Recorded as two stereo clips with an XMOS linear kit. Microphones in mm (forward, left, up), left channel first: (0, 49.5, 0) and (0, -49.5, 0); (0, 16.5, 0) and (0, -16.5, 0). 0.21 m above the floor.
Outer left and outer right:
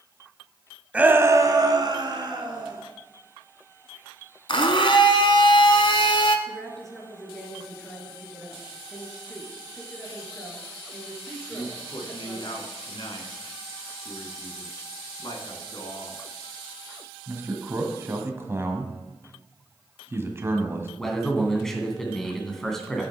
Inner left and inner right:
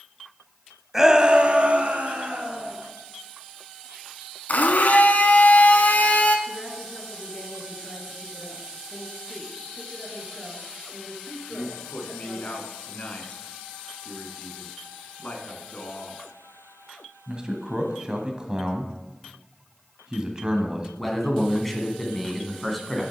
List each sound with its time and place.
0.9 s a shout: 10° right (ahead or behind), 1.0 m; by 2.8 s 50° right (ahead or behind), 2.5 m
4.5 s a blender: 60° left (ahead or behind), 1.0 m
6.5 s a woman speaking: centre (ahead or behind), 3.5 m
11.5 s a man speaking: 50° left (ahead or behind), 2.5 m
17.3 s a man speaking: 25° right (ahead or behind), 1.6 m
21.0 s a man speaking: 5° left (ahead or behind), 2 m